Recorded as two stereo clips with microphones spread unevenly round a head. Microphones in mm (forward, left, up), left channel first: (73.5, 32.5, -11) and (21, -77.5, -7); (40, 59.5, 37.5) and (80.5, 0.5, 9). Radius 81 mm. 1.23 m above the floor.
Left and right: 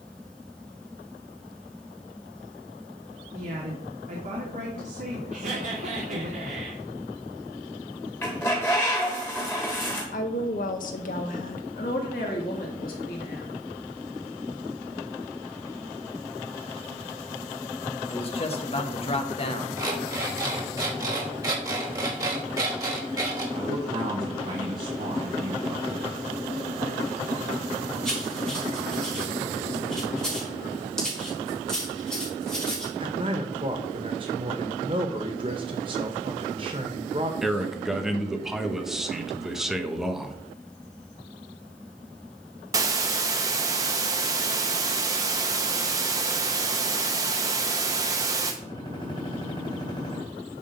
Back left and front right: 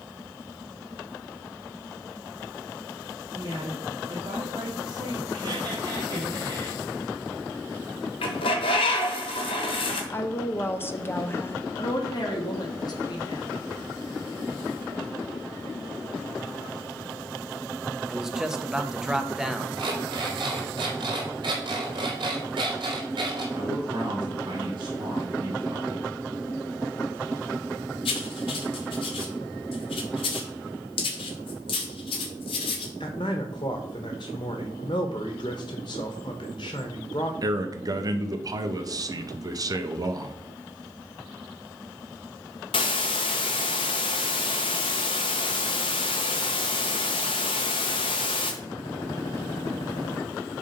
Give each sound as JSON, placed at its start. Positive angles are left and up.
{"t": 3.3, "sound": "a woman speaking", "azimuth_deg": -100, "distance_m": 2.0}
{"t": 5.3, "sound": "laughter", "azimuth_deg": -95, "distance_m": 2.5}
{"t": 8.2, "sound": "a bird", "azimuth_deg": 140, "distance_m": 1.3}
{"t": 10.1, "sound": "a woman speaking", "azimuth_deg": 60, "distance_m": 1.2}
{"t": 11.8, "sound": "a woman speaking", "azimuth_deg": 95, "distance_m": 2.0}
{"t": 18.1, "sound": "a man speaking", "azimuth_deg": 25, "distance_m": 1.5}
{"t": 19.8, "sound": "an alarm clock", "azimuth_deg": -55, "distance_m": 3.5}
{"t": 23.5, "sound": "a man speaking", "azimuth_deg": -65, "distance_m": 5.0}
{"t": 28.1, "sound": "writing", "azimuth_deg": 150, "distance_m": 1.1}
{"t": 33.0, "sound": "a man speaking", "azimuth_deg": 180, "distance_m": 1.0}
{"t": 37.4, "sound": "a man speaking", "azimuth_deg": -30, "distance_m": 1.3}
{"t": 42.7, "sound": "a hiss", "azimuth_deg": 175, "distance_m": 0.6}
{"t": 48.6, "sound": "a gunshot", "azimuth_deg": 125, "distance_m": 1.8}